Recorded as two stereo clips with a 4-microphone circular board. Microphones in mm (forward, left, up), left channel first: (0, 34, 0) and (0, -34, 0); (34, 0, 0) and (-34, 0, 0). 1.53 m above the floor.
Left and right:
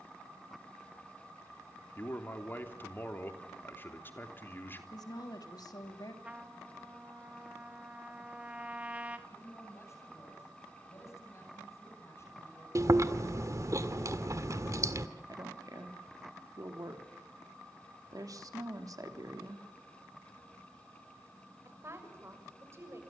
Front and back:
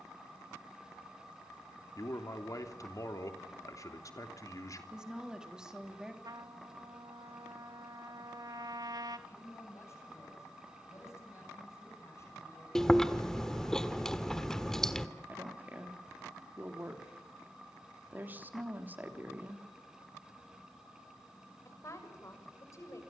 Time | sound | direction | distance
2.0 | a man speaking | 35° left | 3 m
4.9 | a woman speaking | 100° left | 3.5 m
6.2 | a trumpet | 160° right | 1.7 m
9.3 | a man speaking | 45° left | 9 m
12.8 | chewing | 80° right | 1.7 m
15.3 | a woman speaking | 115° right | 3 m
21.6 | a woman speaking | 40° right | 6.5 m